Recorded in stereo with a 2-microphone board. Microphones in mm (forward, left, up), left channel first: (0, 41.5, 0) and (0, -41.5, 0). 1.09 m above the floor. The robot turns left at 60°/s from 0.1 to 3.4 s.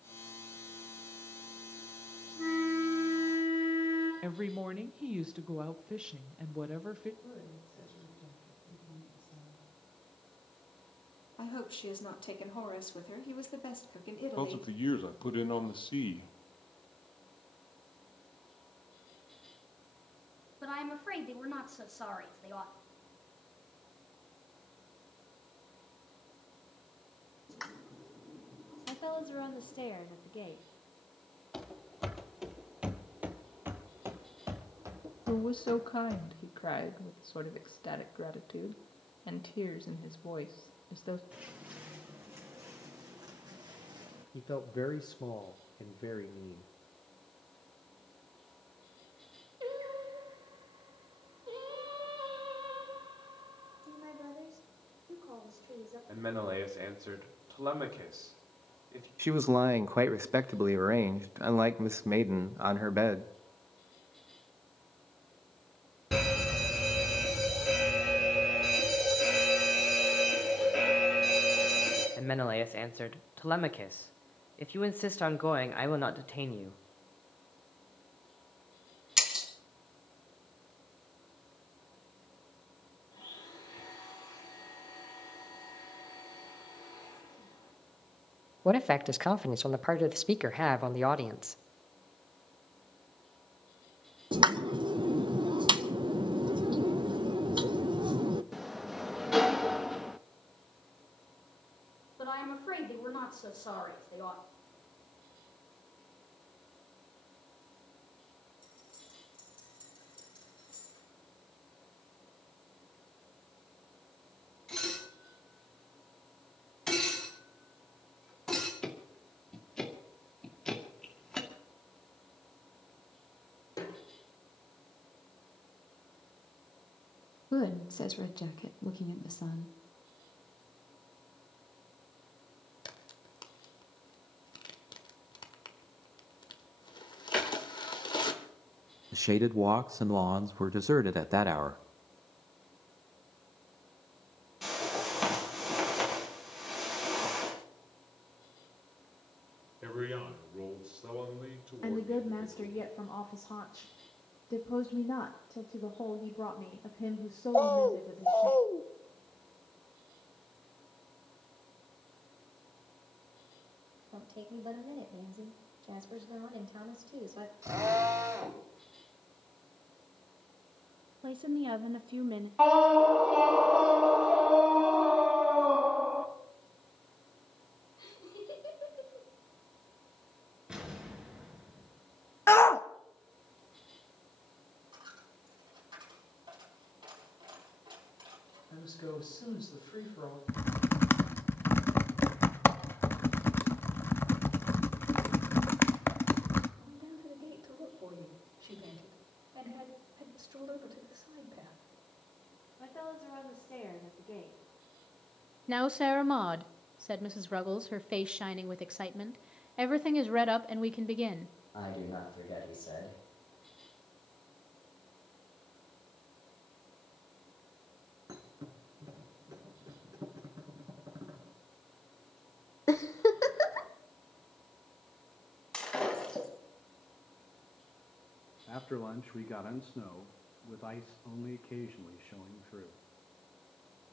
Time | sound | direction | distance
2.4 | a flute | 10° right | 5 m
4.2 | a woman speaking | 10° right (ahead or behind) | 0.8 m
7.2 | a woman speaking | 25° left (ahead or behind) | 6 m
11.4 | a woman speaking | 85° left | 1.8 m
14.4 | a man speaking | 85° left | 1.0 m
20.6 | a woman speaking | centre (ahead or behind) | 2.5 m
27.5 | a pop | centre (ahead or behind) | 1.4 m
28.9 | a woman speaking | 75° left (ahead or behind) | 1.4 m
31.5 | running footsteps | 5° left (ahead or behind) | 1.4 m
35.3 | a woman speaking | 75° left (ahead or behind) | 1.2 m
41.3 | footsteps | 20° right (ahead or behind) | 5 m
44.3 | a man speaking | 55° left (ahead or behind) | 0.8 m
49.6 | singing | 65° right (ahead or behind) | 1.1 m
53.8 | a woman speaking | 45° right (ahead or behind) | 5.5 m
56.1 | a man speaking | 50° right (ahead or behind) | 2.5 m
59.2 | a man speaking | 30° right (ahead or behind) | 0.7 m
66.1 | a fire alarm | centre (ahead or behind) | 6.5 m
72.2 | a man speaking | 25° left (ahead or behind) | 0.7 m
79.2 | breaking glass | 5° right (ahead or behind) | 3 m
83.1 | a blender | 55° left (ahead or behind) | 4 m
88.7 | a man speaking | 5° right (ahead or behind) | 0.6 m
94.3 | a pop | 70° right (ahead or behind) | 0.6 m
98.5 | a sliding door | 5° right (ahead or behind) | 0.6 m
102.2 | a woman speaking | 65° left (ahead or behind) | 3.5 m
108.6 | cutlery clinking | 80° left | 8.5 m
114.7 | dishes clattering | 5° left (ahead or behind) | 8.5 m
118.8 | ticking | 5° left (ahead or behind) | 2.5 m
123.8 | a snare drum | 50° left (ahead or behind) | 3.5 m
127.5 | a woman speaking | 60° left (ahead or behind) | 1.3 m
132.8 | a crack | 65° left (ahead or behind) | 1.3 m
137.3 | tapping | 10° left (ahead or behind) | 7 m
139.1 | a man speaking | 40° right (ahead or behind) | 0.5 m
144.6 | a whoosh | centre (ahead or behind) | 7.5 m
149.8 | a man speaking | 15° right (ahead or behind) | 4.5 m
151.8 | a woman speaking | 45° left (ahead or behind) | 1.3 m
157.5 | a bird | 20° left (ahead or behind) | 0.6 m
164.1 | a woman speaking | 90° right | 4 m
167.6 | a drill | 40° right (ahead or behind) | 7 m
171.2 | a woman speaking | 75° right (ahead or behind) | 1.0 m
172.6 | a scream | 10° right (ahead or behind) | 1.8 m
178.0 | laughter | 55° left (ahead or behind) | 4 m
180.7 | an explosion | 10° right (ahead or behind) | 5 m
182.5 | a shout | 30° left (ahead or behind) | 0.5 m
184.9 | a dropped coin | 70° right (ahead or behind) | 5 m
188.7 | a woman speaking | 65° left (ahead or behind) | 6 m
190.5 | typing on a keyboard | 25° left (ahead or behind) | 0.5 m
196.8 | a woman speaking | 60° right (ahead or behind) | 5.5 m
202.8 | a woman speaking | 30° left (ahead or behind) | 3 m
205.7 | a woman speaking | 10° right (ahead or behind) | 0.6 m
211.7 | a man speaking | 85° left | 8.5 m
218.3 | a thud | 50° right (ahead or behind) | 4 m
222.9 | a giggle | 35° left (ahead or behind) | 0.9 m
225.7 | breaking glass | 10° left (ahead or behind) | 4 m
228.7 | a man speaking | 20° left (ahead or behind) | 1.0 m